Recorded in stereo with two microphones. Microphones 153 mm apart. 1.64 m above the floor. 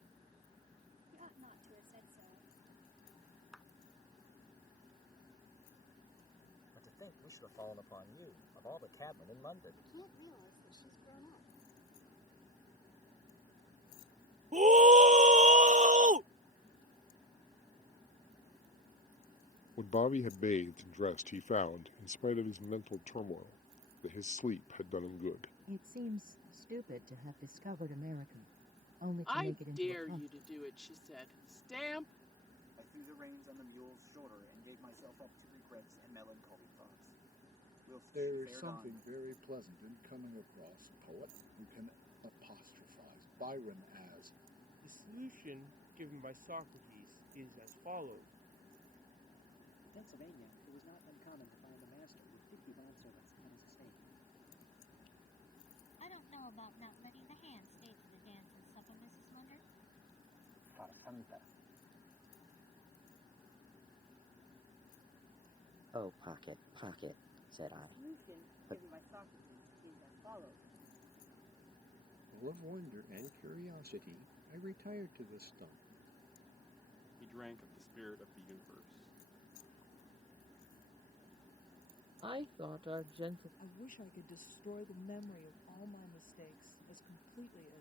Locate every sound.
1.1 s a woman speaking: 60° right (ahead or behind)
3.5 s a clap: centre (ahead or behind)
6.8 s a man speaking: 25° left (ahead or behind)
9.8 s a woman speaking: 30° left (ahead or behind)
14.5 s a scream: 55° right (ahead or behind)
19.8 s a man speaking: 50° left (ahead or behind)
25.7 s a woman speaking: 65° right (ahead or behind)
29.3 s a woman speaking: 5° left (ahead or behind)
32.8 s a man speaking: 20° right (ahead or behind)
38.1 s a man speaking: 65° right (ahead or behind)
44.8 s a man speaking: 60° right (ahead or behind)
49.9 s a man speaking: 70° left (ahead or behind)
56.0 s a woman speaking: 50° left (ahead or behind)
60.7 s a man speaking: 10° right (ahead or behind)
65.9 s a man speaking: 30° right (ahead or behind)
67.8 s a man speaking: 20° right (ahead or behind)
72.3 s a man speaking: 85° right
77.2 s a man speaking: centre (ahead or behind)
82.2 s a woman speaking: 30° right (ahead or behind)
83.6 s a woman speaking: 60° left (ahead or behind)